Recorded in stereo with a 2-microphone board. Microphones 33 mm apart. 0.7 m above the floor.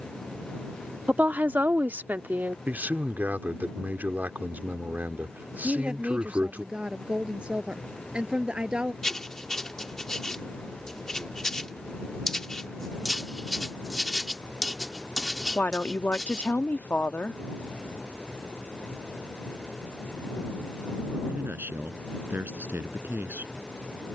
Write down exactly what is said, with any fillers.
Papa has always spent the end. He soon gathered that Major Lackland's memoranda you have made yourself to... the god of gold and silver, and from the idolatry. Why don't you like to tell me, Father? In a nutshell, there's the state of the case.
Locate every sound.
1.1 s a woman speaking: 55° right (ahead or behind); by 2.6 s 65° right (ahead or behind)
2.7 s a man speaking: 60° right (ahead or behind)
5.6 s a woman speaking: 30° right (ahead or behind)
9.0 s writing: 10° left (ahead or behind)
15.6 s a woman speaking: 55° left (ahead or behind)
21.3 s a man speaking: 85° right